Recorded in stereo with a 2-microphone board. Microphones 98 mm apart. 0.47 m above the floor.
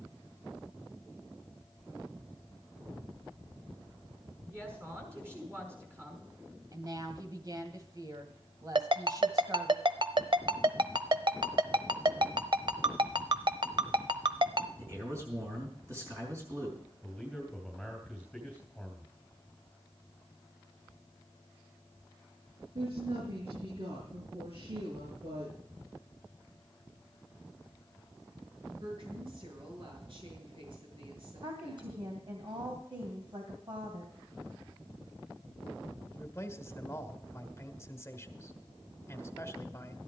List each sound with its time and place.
4.4 s a woman speaking: 25° right (ahead or behind), 5.5 m
6.7 s a woman speaking: 40° right (ahead or behind), 2 m
8.8 s a ringtone: 55° right (ahead or behind), 0.8 m
14.8 s a man speaking: 30° right (ahead or behind), 4.5 m
17.0 s a man speaking: 5° right (ahead or behind), 3 m
22.8 s a woman speaking: 70° right (ahead or behind), 6.5 m
28.8 s a woman speaking: 60° right (ahead or behind), 6.5 m
31.4 s a woman speaking: 50° right (ahead or behind), 2.5 m
36.1 s a man speaking: 25° left (ahead or behind), 1.5 m